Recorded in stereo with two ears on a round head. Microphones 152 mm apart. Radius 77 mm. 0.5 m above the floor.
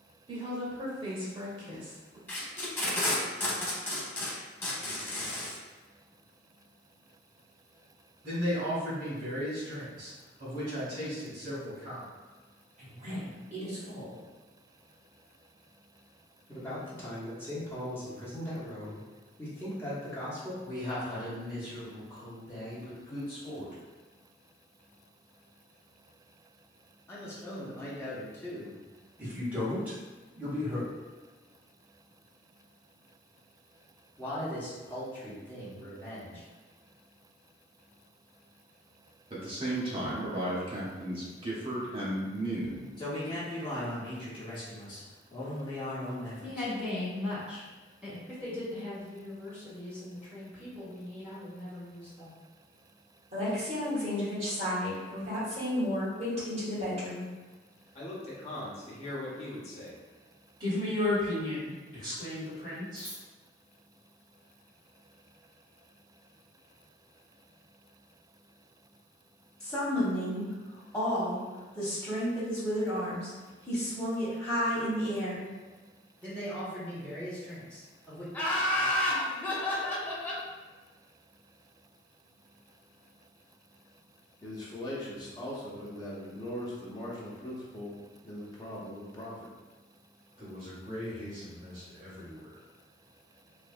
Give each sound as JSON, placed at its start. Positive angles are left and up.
{"t": 0.3, "sound": "a woman speaking", "side_deg": -35, "distance_m": 0.9}
{"t": 2.3, "sound": "tape being pulled", "side_deg": 15, "distance_m": 0.7}
{"t": 8.2, "sound": "a man speaking", "side_deg": -55, "distance_m": 1.7}
{"t": 12.8, "sound": "a woman speaking", "side_deg": -40, "distance_m": 1.9}
{"t": 16.5, "sound": "a man speaking", "side_deg": 15, "distance_m": 1.0}
{"t": 20.6, "sound": "a man speaking", "side_deg": 30, "distance_m": 1.8}
{"t": 27.1, "sound": "a man speaking", "side_deg": 15, "distance_m": 0.7}
{"t": 29.2, "sound": "a man speaking", "side_deg": -10, "distance_m": 1.2}
{"t": 34.2, "sound": "a man speaking", "side_deg": 10, "distance_m": 1.0}
{"t": 39.3, "sound": "a man speaking", "side_deg": -30, "distance_m": 0.9}
{"t": 43.0, "sound": "a man speaking", "side_deg": 30, "distance_m": 1.0}
{"t": 46.4, "sound": "a woman speaking", "side_deg": -5, "distance_m": 0.9}
{"t": 48.3, "sound": "a woman speaking", "side_deg": 10, "distance_m": 1.7}
{"t": 53.3, "sound": "a woman speaking", "side_deg": -40, "distance_m": 1.8}
{"t": 58.0, "sound": "a man speaking", "side_deg": 40, "distance_m": 0.9}
{"t": 60.6, "sound": "a woman speaking", "side_deg": -25, "distance_m": 1.9}
{"t": 63.0, "sound": "scissors", "side_deg": -15, "distance_m": 1.2}
{"t": 69.6, "sound": "a woman speaking", "side_deg": 15, "distance_m": 1.2}
{"t": 76.2, "sound": "a man speaking", "side_deg": 5, "distance_m": 1.4}
{"t": 78.3, "sound": "laughter", "side_deg": 10, "distance_m": 0.8}
{"t": 84.4, "sound": "a man speaking", "side_deg": 20, "distance_m": 0.7}
{"t": 90.4, "sound": "a man speaking", "side_deg": -20, "distance_m": 1.8}